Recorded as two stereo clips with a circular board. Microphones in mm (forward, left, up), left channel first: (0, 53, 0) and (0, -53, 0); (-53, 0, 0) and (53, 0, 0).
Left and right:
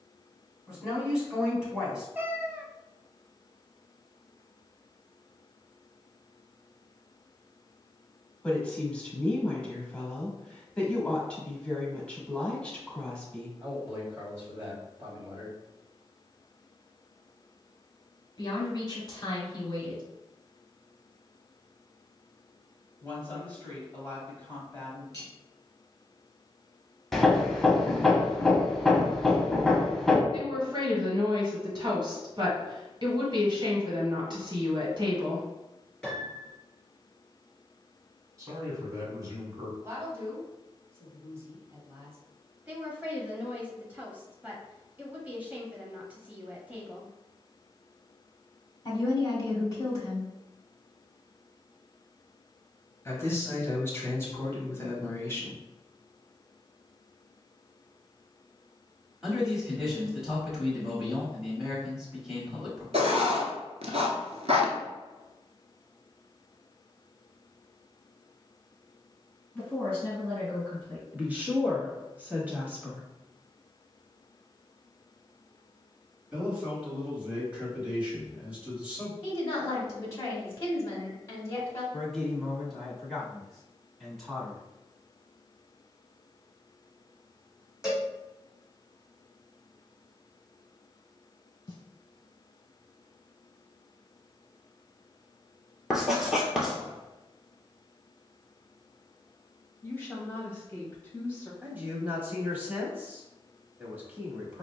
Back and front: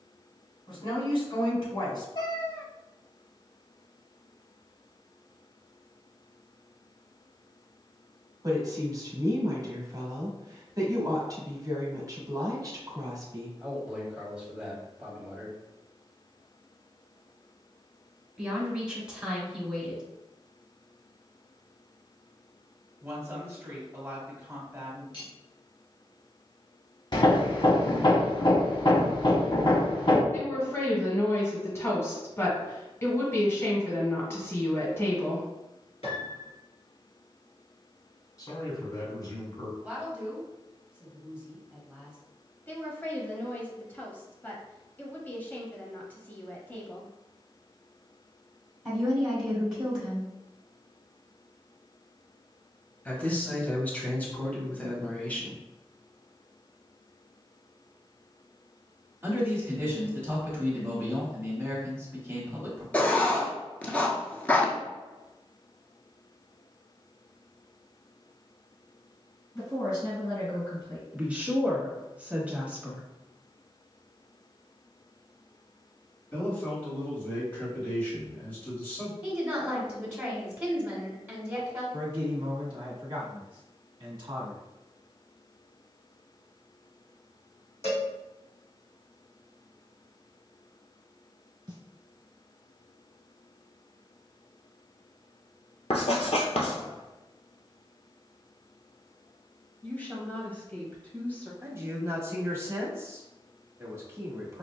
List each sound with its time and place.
0.7 s a woman speaking: 170° right, 2.0 m
2.1 s a cat meowing: 155° right, 0.5 m
8.4 s a woman speaking: 15° left, 1.1 m
13.6 s a man speaking: 70° right, 1.6 m
18.4 s a woman speaking: 75° left, 1.3 m
23.0 s a woman speaking: 40° left, 1.6 m
25.1 s cutlery clinking: 140° right, 1.9 m
27.1 s hammering: 175° left, 0.6 m
30.3 s a woman speaking: 120° right, 1.5 m
36.0 s a piano: 175° left, 1.6 m
38.4 s a man speaking: 135° right, 1.5 m
39.8 s a woman speaking: 70° right, 1.2 m
42.7 s a woman speaking: 140° right, 1.1 m
48.9 s a woman speaking: 75° left, 1.4 m
53.0 s a man speaking: 120° left, 1.0 m
59.2 s a man speaking: 10° right, 1.4 m
62.9 s writing: 105° right, 0.7 m
69.5 s a woman speaking: 165° left, 1.8 m
71.1 s a woman speaking: 50° right, 1.1 m
76.3 s a man speaking: 140° right, 1.5 m
79.2 s a woman speaking: 55° left, 1.1 m
81.9 s a man speaking: straight ahead, 1.3 m
87.8 s a cowbell: 175° right, 1.9 m
91.7 s a snare drum: 50° left, 1.2 m
95.9 s writing: 175° right, 1.1 m
99.8 s a woman speaking: 130° left, 1.2 m
101.6 s a man speaking: 35° right, 1.1 m